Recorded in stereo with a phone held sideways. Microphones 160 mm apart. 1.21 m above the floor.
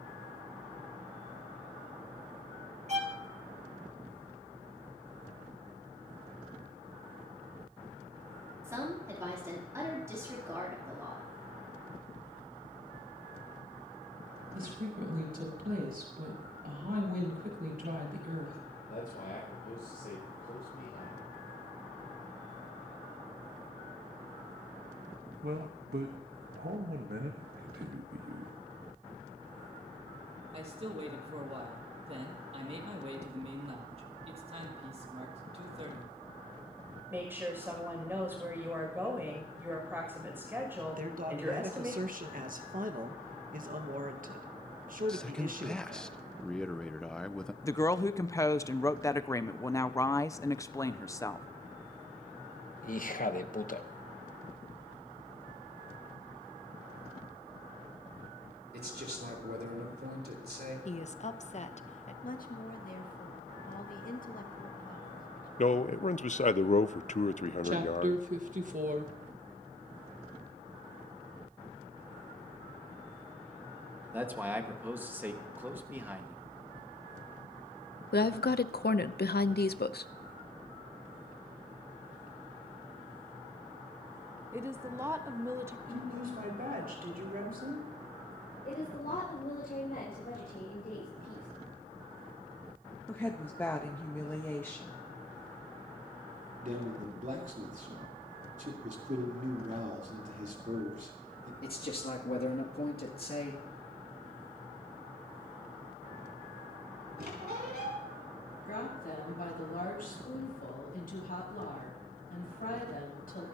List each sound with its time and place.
2.9 s a violin: 45° right (ahead or behind), 1.5 m
8.6 s a woman speaking: 20° right (ahead or behind), 3 m
14.5 s a woman speaking: 65° right (ahead or behind), 6 m
18.9 s a man speaking: 70° left (ahead or behind), 4 m
25.4 s a man speaking: 80° right, 1.2 m
30.5 s a man speaking: 40° right (ahead or behind), 2 m
37.1 s a woman speaking: 15° right (ahead or behind), 6.5 m
41.0 s a man speaking: 60° right (ahead or behind), 1.5 m
45.1 s a man speaking: 5° left (ahead or behind), 0.6 m
47.6 s a woman speaking: 20° left (ahead or behind), 0.5 m
52.8 s a man speaking: 60° left (ahead or behind), 1.0 m
58.7 s a man speaking: 85° right, 3.5 m
60.9 s a woman speaking: 45° left (ahead or behind), 0.8 m
62.2 s a woman speaking: 60° left (ahead or behind), 2 m
65.6 s a man speaking: 50° left (ahead or behind), 0.5 m
67.6 s a woman speaking: 55° right (ahead or behind), 1.5 m
74.1 s a man speaking: 15° right (ahead or behind), 1.5 m
78.1 s a woman speaking: 85° left, 0.6 m
84.5 s a woman speaking: 15° right (ahead or behind), 1.1 m
85.9 s a woman speaking: 70° right (ahead or behind), 5 m
88.6 s a woman speaking: 60° left (ahead or behind), 6 m
93.1 s a woman speaking: 15° left (ahead or behind), 0.9 m
96.6 s a man speaking: 50° right (ahead or behind), 3 m
101.6 s a man speaking: 75° left (ahead or behind), 2 m
107.2 s a squeak: 80° right, 4.5 m
108.7 s a woman speaking: 60° left (ahead or behind), 9 m